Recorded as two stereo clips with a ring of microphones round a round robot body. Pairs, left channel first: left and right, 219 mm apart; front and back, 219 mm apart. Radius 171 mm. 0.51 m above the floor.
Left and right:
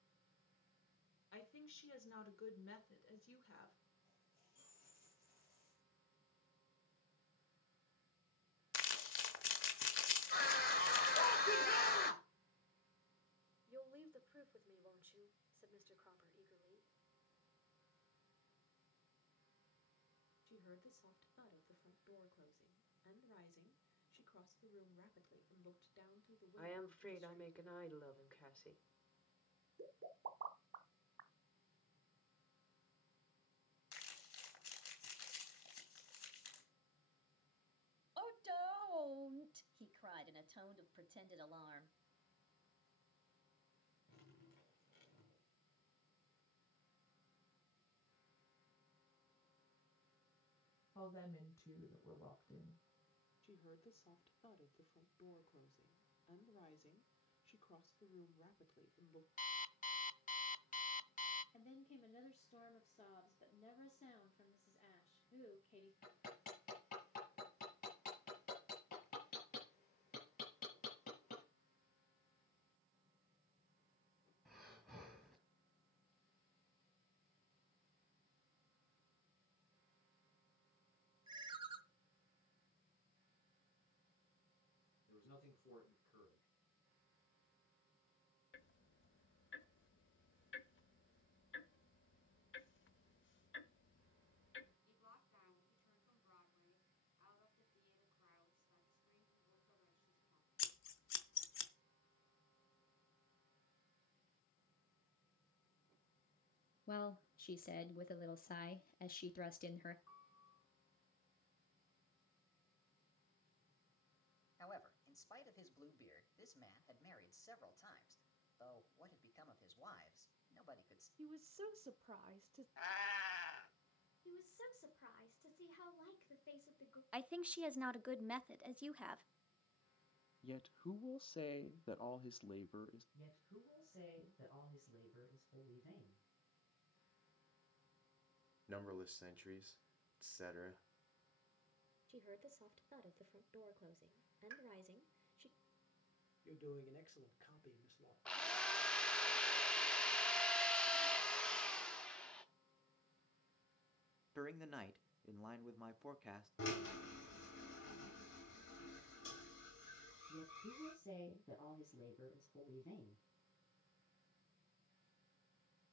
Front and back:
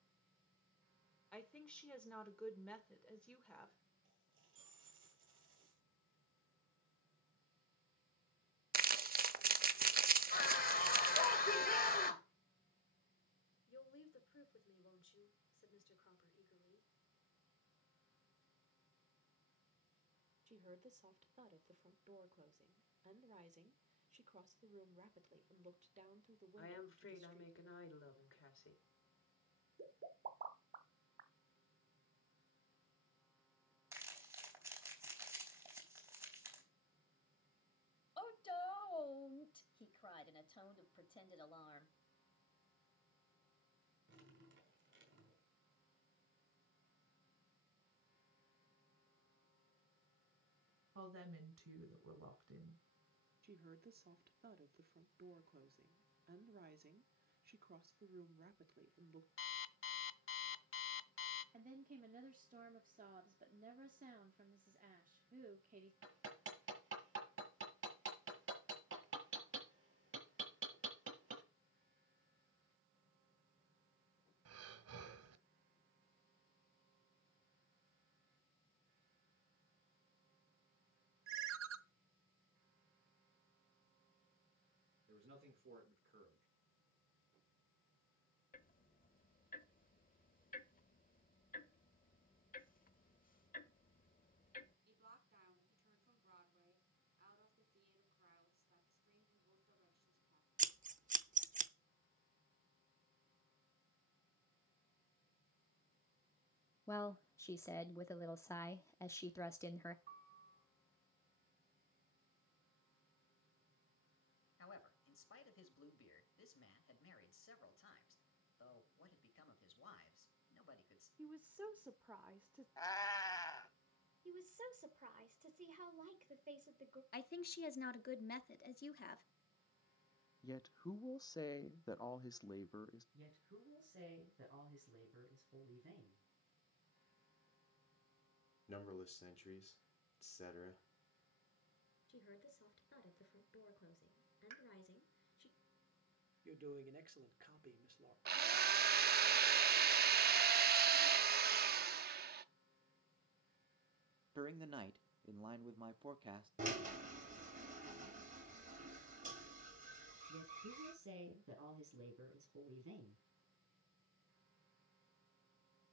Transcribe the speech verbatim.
I think she has not a good method, as you have. You'll leave the proof with me, won't you? Said Mister Cropper eagerly. She heard the soft thud of the front door closing, and rising, she crossed the room rapidly and looked down through the window. I am afraid I make an idol of him, Cassie. Oh, don't! He cried in a tone of pretended alarm. Call them in too that were locked in. She heard the soft thud of the front door closing, and rising, she crossed the room rapidly and looked. And then came another storm of sobs, but never a sound from Missus Ashe, who, Katie... There was nothing for it but courage. A block down, he turned from Broadway, out of the theater crowds that streamed in both directions past him. Well, she said with a little sigh as she thrust in her. However, in spite of his blue beard, this man had married several times, though what had become of his wives, nobody could see. He was so surprised to... Ah! He was so surprised to see how like the face of the girl... I think she has not a good method, as you have. Yet who will say that all his labor is... Yet who will say that all his labor is wholly vain? Numberless centuries, et cetera. She heard the soft thud of the front door closing, and rising, she... You're doing an excellent copy, Miss Law. During the night, in line with my forecast... Yet who will say that all his labor is wholly vain?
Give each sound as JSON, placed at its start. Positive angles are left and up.
{"t": 1.3, "sound": "a woman speaking", "azimuth_deg": 85, "distance_m": 2.0}
{"t": 4.0, "sound": "a dropped coin", "azimuth_deg": 155, "distance_m": 5.0}
{"t": 8.7, "sound": "crumpling", "azimuth_deg": 130, "distance_m": 0.9}
{"t": 10.3, "sound": "a scream", "azimuth_deg": 45, "distance_m": 2.5}
{"t": 13.7, "sound": "a woman speaking", "azimuth_deg": -10, "distance_m": 2.5}
{"t": 20.5, "sound": "a woman speaking", "azimuth_deg": 125, "distance_m": 2.0}
{"t": 26.6, "sound": "a woman speaking", "azimuth_deg": 5, "distance_m": 2.5}
{"t": 29.8, "sound": "a pop", "azimuth_deg": -130, "distance_m": 0.6}
{"t": 33.9, "sound": "crumpling", "azimuth_deg": 105, "distance_m": 4.0}
{"t": 38.2, "sound": "a woman speaking", "azimuth_deg": -45, "distance_m": 1.3}
{"t": 44.1, "sound": "dripping", "azimuth_deg": 145, "distance_m": 4.0}
{"t": 51.0, "sound": "a woman speaking", "azimuth_deg": 170, "distance_m": 2.5}
{"t": 53.4, "sound": "a woman speaking", "azimuth_deg": 150, "distance_m": 1.1}
{"t": 59.4, "sound": "an alarm clock", "azimuth_deg": 30, "distance_m": 0.8}
{"t": 61.5, "sound": "a woman speaking", "azimuth_deg": 140, "distance_m": 1.6}
{"t": 66.0, "sound": "hammering", "azimuth_deg": 150, "distance_m": 7.0}
{"t": 74.5, "sound": "breathing", "azimuth_deg": 180, "distance_m": 1.2}
{"t": 81.3, "sound": "a ringtone", "azimuth_deg": -160, "distance_m": 0.7}
{"t": 85.1, "sound": "a man speaking", "azimuth_deg": 140, "distance_m": 5.5}
{"t": 88.5, "sound": "ticking", "azimuth_deg": 55, "distance_m": 1.0}
{"t": 94.9, "sound": "a woman speaking", "azimuth_deg": 140, "distance_m": 7.5}
{"t": 100.6, "sound": "scissors", "azimuth_deg": 120, "distance_m": 0.8}
{"t": 106.9, "sound": "a woman speaking", "azimuth_deg": 75, "distance_m": 0.9}
{"t": 110.1, "sound": "a piano", "azimuth_deg": 135, "distance_m": 4.5}
{"t": 114.6, "sound": "a man speaking", "azimuth_deg": 15, "distance_m": 2.5}
{"t": 121.2, "sound": "a woman speaking", "azimuth_deg": -105, "distance_m": 0.7}
{"t": 122.8, "sound": "a cat meowing", "azimuth_deg": 75, "distance_m": 1.3}
{"t": 124.2, "sound": "a woman speaking", "azimuth_deg": 130, "distance_m": 2.5}
{"t": 127.1, "sound": "a woman speaking", "azimuth_deg": -5, "distance_m": 0.9}
{"t": 130.4, "sound": "a woman speaking", "azimuth_deg": 55, "distance_m": 0.7}
{"t": 133.1, "sound": "a woman speaking", "azimuth_deg": 145, "distance_m": 5.0}
{"t": 138.7, "sound": "a man speaking", "azimuth_deg": -15, "distance_m": 1.4}
{"t": 142.1, "sound": "a woman speaking", "azimuth_deg": -35, "distance_m": 2.5}
{"t": 144.5, "sound": "a pop", "azimuth_deg": -145, "distance_m": 0.5}
{"t": 146.4, "sound": "a man speaking", "azimuth_deg": 140, "distance_m": 1.8}
{"t": 148.2, "sound": "a drill", "azimuth_deg": 175, "distance_m": 0.6}
{"t": 154.3, "sound": "a man speaking", "azimuth_deg": -170, "distance_m": 0.7}
{"t": 156.6, "sound": "a drill", "azimuth_deg": 130, "distance_m": 3.5}
{"t": 160.3, "sound": "a woman speaking", "azimuth_deg": 165, "distance_m": 6.0}